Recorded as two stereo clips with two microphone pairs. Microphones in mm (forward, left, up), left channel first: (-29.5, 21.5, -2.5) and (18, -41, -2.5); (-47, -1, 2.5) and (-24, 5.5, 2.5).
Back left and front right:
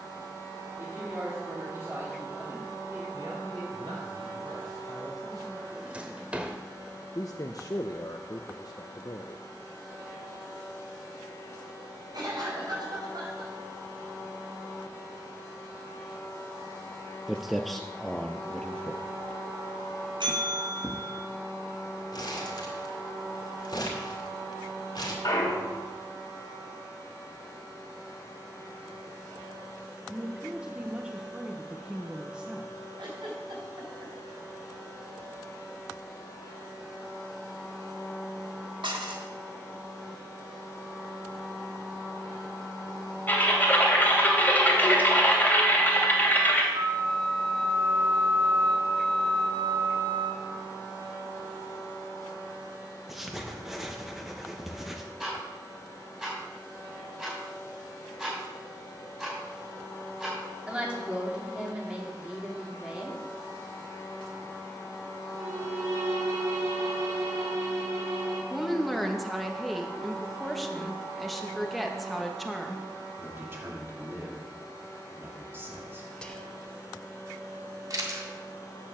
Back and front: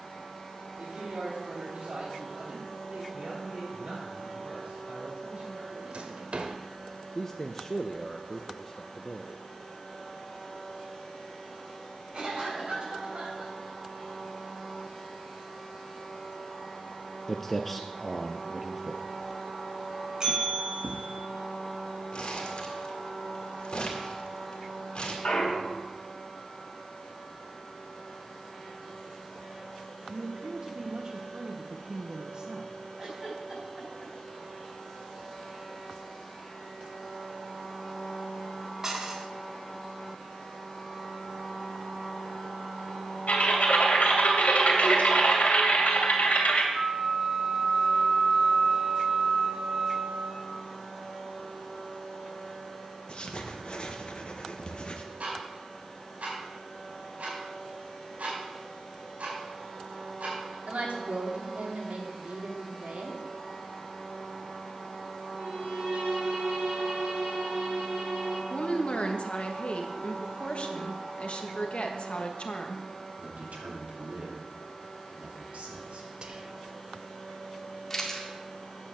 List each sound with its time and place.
0.8 s a man speaking: 5° left, 2 m
3.1 s a man speaking: 20° right, 5 m
5.7 s a drawer: 15° left, 1.2 m
7.2 s a man speaking: 135° left, 0.6 m
12.1 s a cough: 25° right, 5 m
17.3 s footsteps: 130° right, 1.0 m; by 21.0 s 65° left, 1.9 m
20.2 s a bell: 45° right, 3.5 m
22.1 s crumpling: 155° left, 2 m
25.2 s a clunk: 165° left, 2.5 m
30.1 s a woman speaking: 15° left, 0.8 m
33.0 s a giggle: 50° right, 5 m
38.8 s dishes clattering: 55° right, 1.4 m
43.3 s typing on a keyboard: 165° right, 2.5 m
46.7 s a flute: 35° right, 5 m
53.1 s writing: 140° right, 1.2 m
55.2 s ticking: 30° left, 4.5 m
60.7 s a woman speaking: 20° left, 2.5 m
65.4 s a violin: straight ahead, 5 m
68.5 s a woman speaking: 145° right, 1.3 m
73.2 s a man speaking: 5° left, 2.5 m
76.2 s whispering: 50° left, 1.2 m
77.9 s a camera shutter: 95° right, 1.8 m